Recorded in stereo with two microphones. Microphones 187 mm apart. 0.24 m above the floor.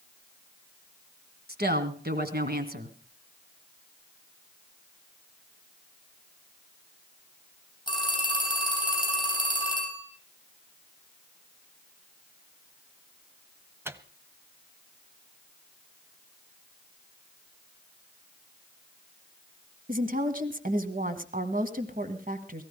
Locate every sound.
1.5 s a woman speaking: 55° right (ahead or behind), 2.5 m
7.9 s a phone ringing: 25° left (ahead or behind), 6 m
13.8 s a microwave: 15° right (ahead or behind), 0.8 m
19.9 s a woman speaking: 50° right (ahead or behind), 1.8 m